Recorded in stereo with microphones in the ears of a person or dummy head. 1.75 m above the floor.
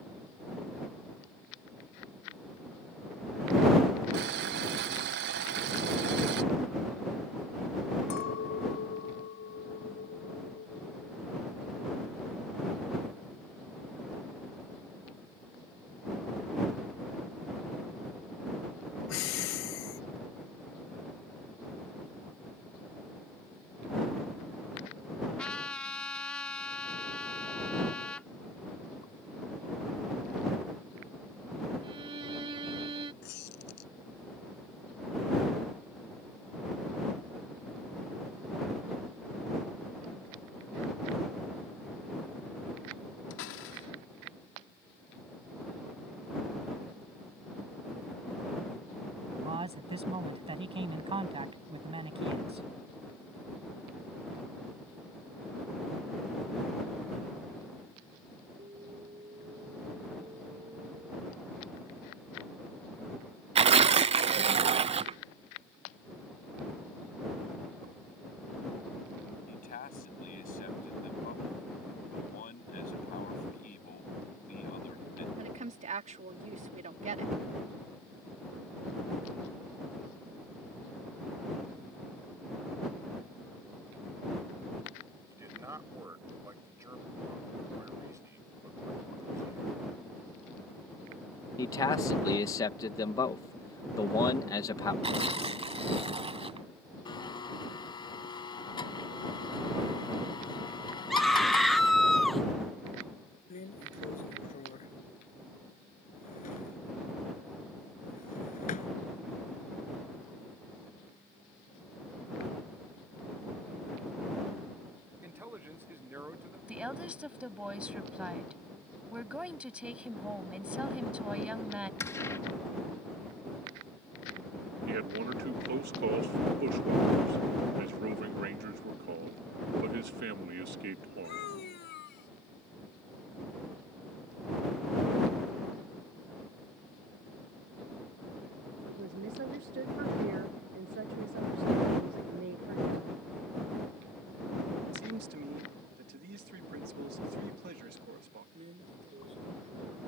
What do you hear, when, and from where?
4.1 s boiling: 70° right (ahead or behind)
8.1 s a clink: 55° left (ahead or behind)
19.1 s breathing: 70° left (ahead or behind)
25.4 s a trumpet: 5° left (ahead or behind)
31.8 s a violin: 25° right (ahead or behind)
33.2 s a squeak: 60° left (ahead or behind)
43.3 s a door slam: 80° left
49.3 s a man speaking: 30° right (ahead or behind)
58.6 s an alarm: 25° right (ahead or behind)
63.5 s tearing paper: 35° right (ahead or behind)
69.5 s a man speaking: 45° left (ahead or behind)
75.4 s a woman speaking: 45° right (ahead or behind)
85.3 s a man speaking: 20° right (ahead or behind)
91.6 s a man speaking: 25° left (ahead or behind)
95.0 s tearing paper: 30° right (ahead or behind)
97.0 s a blender: 25° left (ahead or behind)
101.1 s a scream: centre (ahead or behind)
103.5 s a drawer: 45° left (ahead or behind)
115.2 s a man speaking: 10° right (ahead or behind)
116.7 s a woman speaking: 10° right (ahead or behind)
122.0 s a gunshot: 15° left (ahead or behind)
124.9 s a man speaking: 65° right (ahead or behind)
131.2 s a scream: 60° left (ahead or behind)
138.9 s a woman speaking: 65° right (ahead or behind)
144.9 s a man speaking: 60° right (ahead or behind)
148.6 s a drawer: 35° right (ahead or behind)